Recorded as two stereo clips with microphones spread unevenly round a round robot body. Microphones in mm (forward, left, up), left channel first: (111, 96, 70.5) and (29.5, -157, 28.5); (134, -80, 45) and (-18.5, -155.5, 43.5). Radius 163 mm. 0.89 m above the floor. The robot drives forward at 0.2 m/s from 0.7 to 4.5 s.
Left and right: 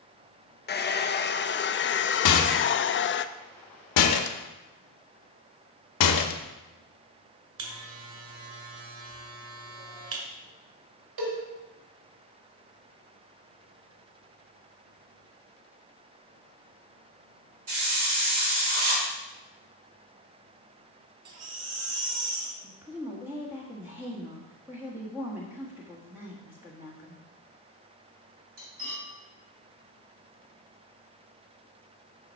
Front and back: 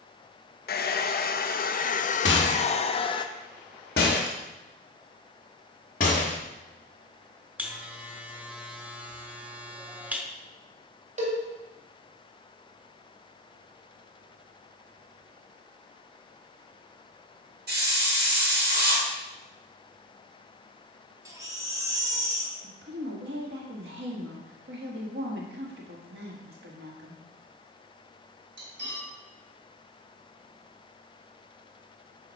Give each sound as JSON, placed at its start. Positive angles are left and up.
{"t": 0.7, "sound": "a hair dryer", "azimuth_deg": 15, "distance_m": 0.8}
{"t": 2.2, "sound": "a rattle", "azimuth_deg": 60, "distance_m": 0.9}
{"t": 7.6, "sound": "a buzzer", "azimuth_deg": -70, "distance_m": 1.9}
{"t": 11.2, "sound": "a cowbell", "azimuth_deg": -105, "distance_m": 2.5}
{"t": 17.7, "sound": "a hiss", "azimuth_deg": -135, "distance_m": 4.5}
{"t": 21.2, "sound": "a baby crying", "azimuth_deg": -85, "distance_m": 2.0}
{"t": 22.6, "sound": "a woman speaking", "azimuth_deg": 170, "distance_m": 1.4}
{"t": 28.6, "sound": "cutlery clinking", "azimuth_deg": -150, "distance_m": 4.0}